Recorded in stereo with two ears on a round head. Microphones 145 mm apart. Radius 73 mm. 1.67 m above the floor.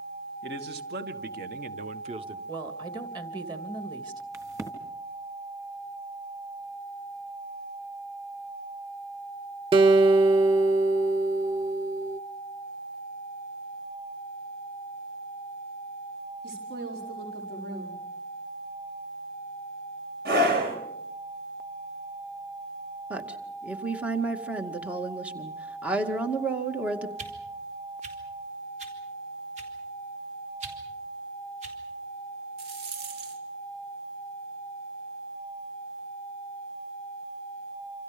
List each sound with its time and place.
0.4 s a man speaking: 75° right (ahead or behind), 2.5 m; by 2.4 s 30° right (ahead or behind), 1.3 m
2.5 s a woman speaking: 30° right (ahead or behind), 2.5 m
4.3 s a crack: 20° right (ahead or behind), 3 m
9.7 s a guitar: 35° right (ahead or behind), 1.3 m
16.4 s a woman speaking: 75° right (ahead or behind), 5.5 m
20.2 s a scream: 70° right (ahead or behind), 9.5 m
23.1 s a woman speaking: 10° right (ahead or behind), 2.5 m
27.2 s a whoosh: 50° right (ahead or behind), 4 m
32.6 s a rattle: 70° right (ahead or behind), 3 m